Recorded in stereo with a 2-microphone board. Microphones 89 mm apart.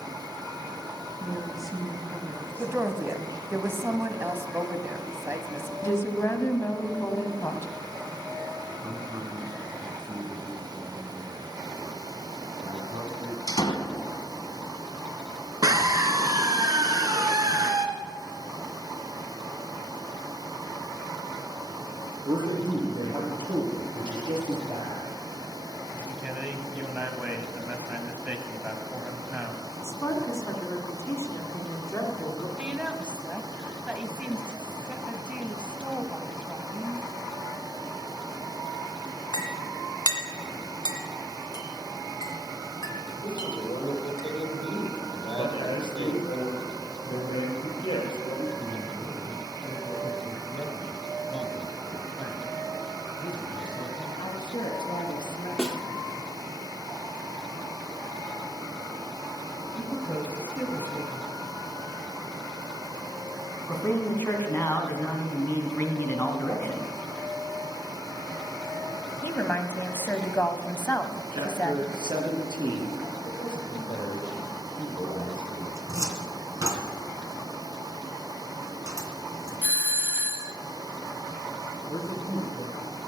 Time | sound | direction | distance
1.2 | a woman speaking | 10° left (ahead or behind) | 1.4 m
2.6 | a woman speaking | 30° right (ahead or behind) | 1.1 m
5.8 | a woman speaking | 30° left (ahead or behind) | 1.2 m
8.8 | a man speaking | 55° right (ahead or behind) | 2 m
13.5 | a door slam | 50° left (ahead or behind) | 1.5 m
15.6 | a scream | 45° right (ahead or behind) | 2.5 m
22.2 | a man speaking | 70° right (ahead or behind) | 4 m
25.9 | a man speaking | 20° right (ahead or behind) | 1.4 m
29.8 | a woman speaking | 30° left (ahead or behind) | 1.8 m
32.6 | a woman speaking | 15° right (ahead or behind) | 0.9 m
39.3 | a clink | 45° left (ahead or behind) | 1.6 m
43.2 | a man speaking | 55° left (ahead or behind) | 5.5 m
45.4 | a man speaking | 65° left (ahead or behind) | 3.5 m
48.6 | a man speaking | 15° left (ahead or behind) | 1.3 m
54.2 | a woman speaking | 55° left (ahead or behind) | 2.0 m
55.6 | a snare drum | 5° right (ahead or behind) | 1.9 m
59.8 | a woman speaking | 20° right (ahead or behind) | 1.6 m
63.7 | a man speaking | 25° left (ahead or behind) | 2 m
69.2 | a woman speaking | 25° left (ahead or behind) | 1.0 m
71.3 | a man speaking | 55° right (ahead or behind) | 2.5 m
73.2 | a man speaking | 60° left (ahead or behind) | 4 m
75.8 | a cupboard door | 40° right (ahead or behind) | 2.5 m
79.6 | a doorbell | 20° right (ahead or behind) | 1.4 m
81.9 | a man speaking | 40° left (ahead or behind) | 2 m